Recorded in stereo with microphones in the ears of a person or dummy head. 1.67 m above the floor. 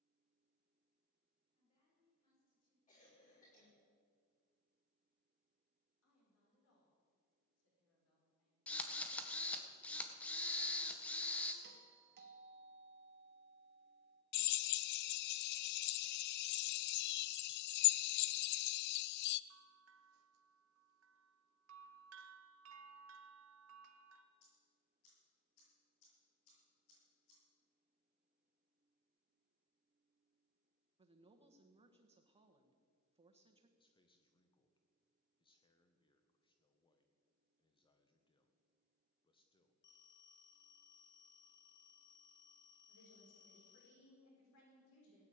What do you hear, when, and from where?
1.6 s a woman speaking: 45° left (ahead or behind), 7.5 m
2.9 s a cough: 40° left (ahead or behind), 6 m
6.0 s a woman speaking: 85° left, 6 m
8.7 s a drill: 5° left (ahead or behind), 1.6 m
11.6 s a doorbell: 50° right (ahead or behind), 1.5 m
14.3 s a drill: 55° left (ahead or behind), 0.6 m
19.5 s a bell: 75° right (ahead or behind), 1.0 m
24.4 s ticking: 80° left, 8 m
31.0 s a woman speaking: 30° right (ahead or behind), 1.4 m
33.8 s a man speaking: 25° left (ahead or behind), 1.5 m
39.8 s a phone ringing: 20° left (ahead or behind), 3 m
42.9 s a woman speaking: 80° left, 4.5 m